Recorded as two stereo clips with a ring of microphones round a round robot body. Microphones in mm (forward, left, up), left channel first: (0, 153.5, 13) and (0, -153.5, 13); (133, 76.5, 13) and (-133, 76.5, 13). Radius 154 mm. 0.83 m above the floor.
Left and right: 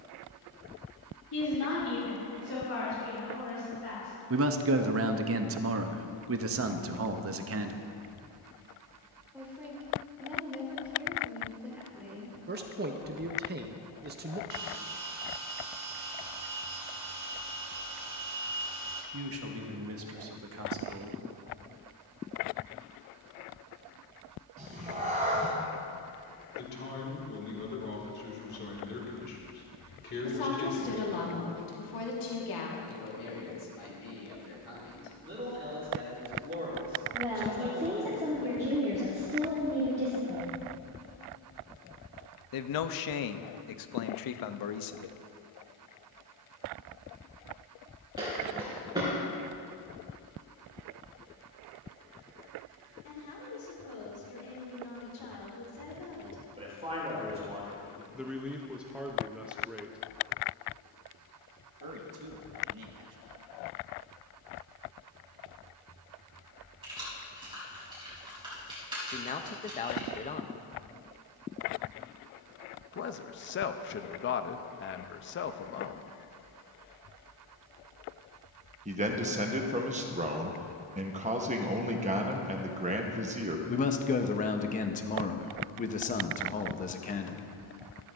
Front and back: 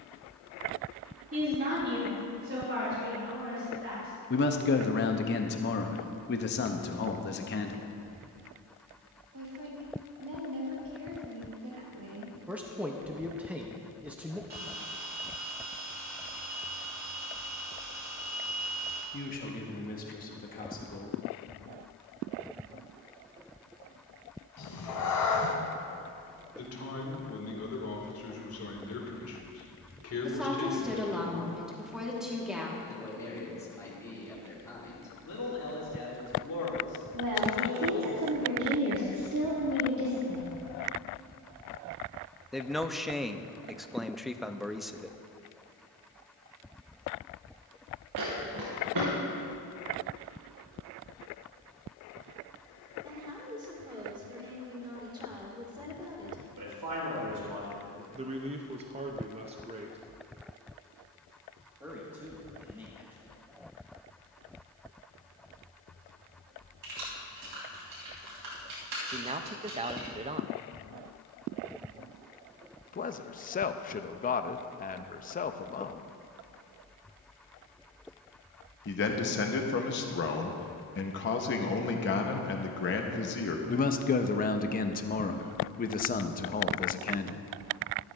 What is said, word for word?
We must go the round again tomorrow, with the sun to hold as a candle. First point to be obtained is to know. You shall be the mistress of the castle gold. The time when the other officers were signing their commissions. Cassandra stood a long moment before the two gathered. Though ignorance might be of their kind, little Elmsted was glorious. Well, it seems that some of your juniors are still in need of discipline. They've no shame, exclaimed Trifon Borisovich. And how do you suppose your angry naughty child would set about it? With fine orders, mother. The relief was hardly less great. Hurry to it, maniac. He now took this out and put it on. Twas herself should have got it, and herself alone. He then descended from his throne, and causing only Ganem and the Grand Vizier. We must go the round again tomorrow, with the sun to hold as a candle.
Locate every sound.
1.3 s a woman speaking: 120° left, 2.5 m; by 4.1 s 145° left, 5 m
4.3 s a man speaking: 50° right, 0.7 m
9.3 s a woman speaking: 175° right, 3.5 m
12.5 s a man speaking: 100° right, 0.6 m
14.5 s a bell: 120° right, 1.3 m
19.1 s a man speaking: 55° right, 1.2 m
24.6 s a cat meowing: 25° right, 1.3 m
26.6 s a man speaking: 30° left, 2.5 m
30.2 s a woman speaking: 90° left, 1.6 m
32.8 s a man speaking: 80° left, 4.5 m
35.2 s a man speaking: 30° right, 4.5 m
37.1 s a woman speaking: 160° right, 1.5 m
42.5 s a man speaking: 90° left, 0.7 m
48.2 s footsteps: 165° right, 3.5 m
53.0 s a woman speaking: 105° left, 2 m
56.6 s a man speaking: 160° right, 3.5 m
58.1 s a man speaking: 170° right, 0.6 m
61.8 s a man speaking: 100° right, 1.5 m
66.8 s keys jangling: 165° right, 3.5 m
69.1 s a man speaking: 135° left, 0.6 m
72.9 s a man speaking: 50° left, 0.6 m
78.8 s a man speaking: 30° right, 0.9 m
83.7 s a man speaking: 40° left, 0.8 m